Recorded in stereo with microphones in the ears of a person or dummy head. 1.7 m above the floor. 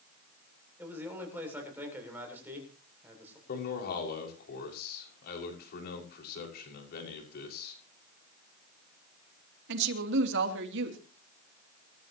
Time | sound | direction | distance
0.8 | a man speaking | 10° right (ahead or behind) | 8 m
3.5 | a man speaking | 55° left (ahead or behind) | 6 m
9.7 | a woman speaking | 75° right (ahead or behind) | 3 m